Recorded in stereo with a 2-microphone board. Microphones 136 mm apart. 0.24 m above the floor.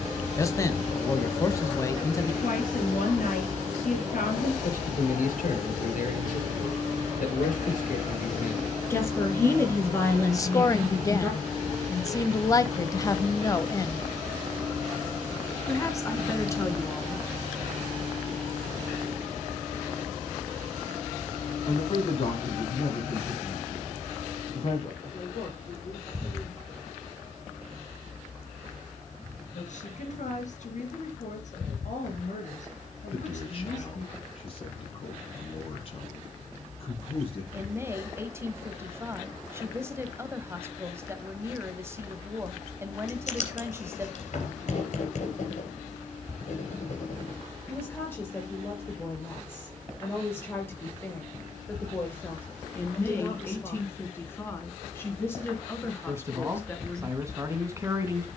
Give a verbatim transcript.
Just then, a warrior forced his way into the Twice in one night he had found him. Such dignity is turned in three days, that worse could scarcely be imagined. Jesper hated his violence. Scoring began, and seemed likely to have no end. Perhaps I'd better tell you all. I'm afraid the doctor would never consider me. Besides, look, but she contrives to read the reports of all murders. The dear child, she said in a cold and lower tone, composed it. In May eighteen fifty-five, she visited other hospitals that were nearer the seat of war and went into the trenches that... He was conscious that he loved the boy less, and always tried to be fair, but the boy felt it. In May eighteen fifty-five, she visited other hospitals First of all, that were... Cyrus Harding is carried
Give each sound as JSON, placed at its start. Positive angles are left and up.
{"t": 0.4, "sound": "a man speaking", "side_deg": 20, "distance_m": 1.5}
{"t": 2.4, "sound": "a woman speaking", "side_deg": 70, "distance_m": 5.0}
{"t": 4.6, "sound": "a man speaking", "side_deg": 70, "distance_m": 6.0}
{"t": 8.9, "sound": "a woman speaking", "side_deg": 20, "distance_m": 6.0}
{"t": 10.3, "sound": "a woman speaking", "side_deg": 25, "distance_m": 1.0}
{"t": 15.7, "sound": "a woman speaking", "side_deg": 20, "distance_m": 3.0}
{"t": 21.7, "sound": "a man speaking", "side_deg": 45, "distance_m": 2.0}
{"t": 25.0, "sound": "a man speaking", "side_deg": 55, "distance_m": 6.5}
{"t": 29.5, "sound": "a woman speaking", "side_deg": 60, "distance_m": 3.5}
{"t": 33.1, "sound": "a man speaking", "side_deg": 40, "distance_m": 7.0}
{"t": 37.5, "sound": "a woman speaking", "side_deg": -20, "distance_m": 1.4}
{"t": 43.1, "sound": "writing", "side_deg": 60, "distance_m": 3.5}
{"t": 47.7, "sound": "a woman speaking", "side_deg": 15, "distance_m": 5.0}
{"t": 52.8, "sound": "a woman speaking", "side_deg": 15, "distance_m": 3.5}
{"t": 56.1, "sound": "a man speaking", "side_deg": -20, "distance_m": 2.5}